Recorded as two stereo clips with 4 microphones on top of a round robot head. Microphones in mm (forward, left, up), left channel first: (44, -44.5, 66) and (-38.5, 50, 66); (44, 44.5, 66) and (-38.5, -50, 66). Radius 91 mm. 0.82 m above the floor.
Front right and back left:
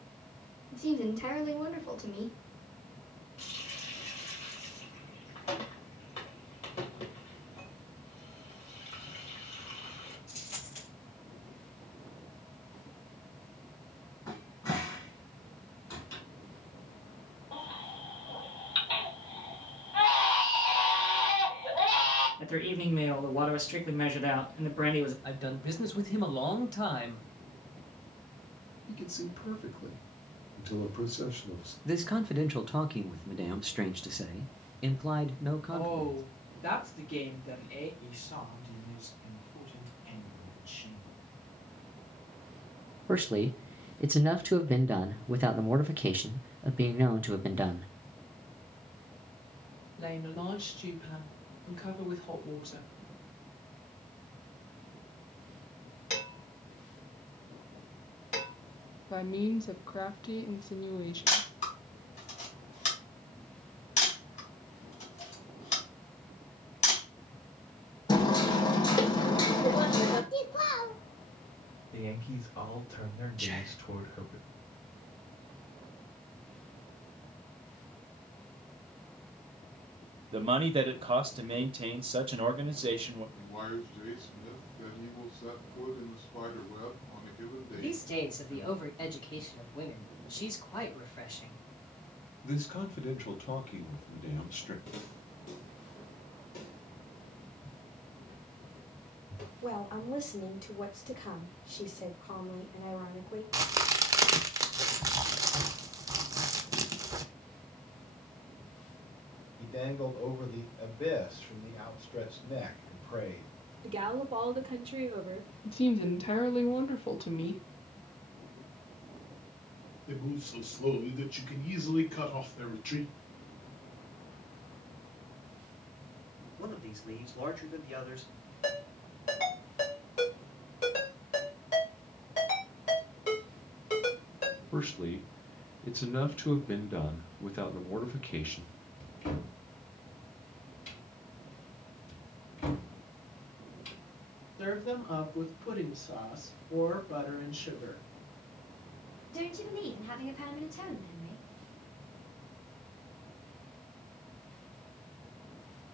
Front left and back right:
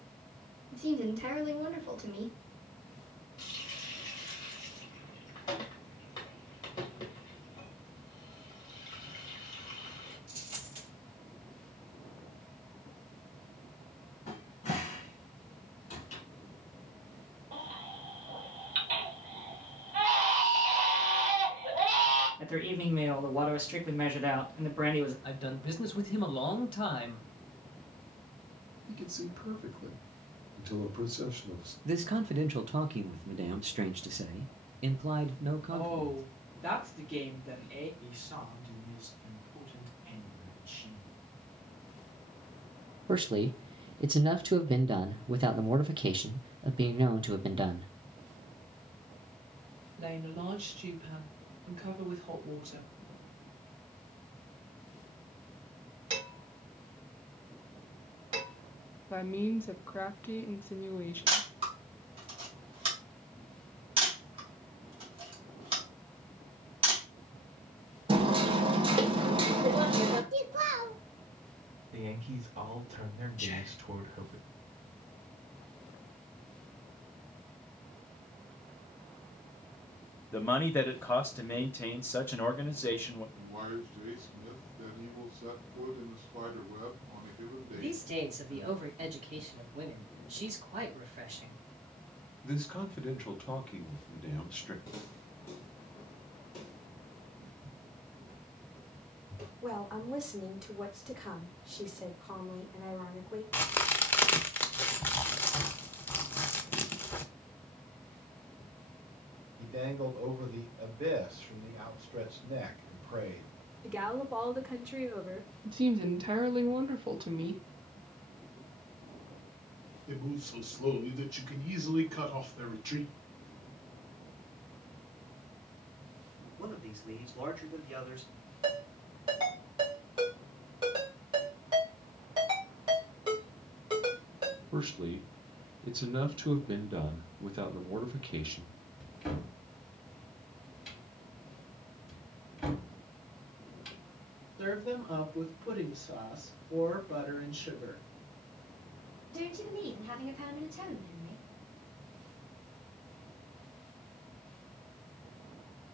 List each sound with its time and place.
0.7 s a woman speaking: 90° right, 3.5 m
3.4 s a running tap: 10° right, 2 m
10.3 s a dropped coin: 80° right, 3 m
14.3 s a cupboard door: 15° left, 1.4 m
17.5 s a baby crying: 105° right, 1.8 m
22.4 s a man speaking: 55° right, 2 m
25.2 s a man speaking: 5° left, 1.4 m
28.9 s a man speaking: 80° right, 2.0 m
31.9 s a man speaking: 145° right, 0.6 m
35.7 s a woman speaking: 55° right, 2.5 m
38.0 s a man speaking: 60° right, 3 m
43.1 s a man speaking: 160° right, 0.7 m
50.0 s a woman speaking: 95° right, 3 m
56.1 s dishes clattering: 80° right, 3 m
59.1 s a woman speaking: 15° right, 0.6 m
61.3 s a camera shutter: 85° right, 2 m
68.1 s hammering: 95° right, 0.8 m
70.3 s a child speaking: 105° right, 0.6 m
71.9 s a man speaking: 105° right, 4 m
73.4 s whispering: 40° left, 0.8 m
80.3 s a man speaking: 115° left, 0.7 m
83.3 s a man speaking: 90° right, 2 m
87.7 s a man speaking: 105° right, 3 m
92.4 s a man speaking: 35° right, 1.1 m
94.8 s footsteps: 15° right, 1.8 m; by 99.5 s 65° right, 3.5 m
99.6 s a woman speaking: 45° right, 2.5 m
103.5 s a crack: 105° left, 0.6 m
109.6 s a man speaking: 95° right, 4 m
113.8 s a woman speaking: 150° left, 0.8 m
115.7 s a woman speaking: 85° right, 0.9 m
120.1 s a man speaking: 70° right, 3 m
126.6 s a man speaking: 55° right, 3.5 m
128.6 s a ringtone: 75° right, 2 m
134.7 s a man speaking: 115° right, 1.0 m
139.0 s a cupboard door: 45° right, 2.5 m
144.6 s a woman speaking: 75° right, 3 m
149.3 s a woman speaking: 80° right, 2 m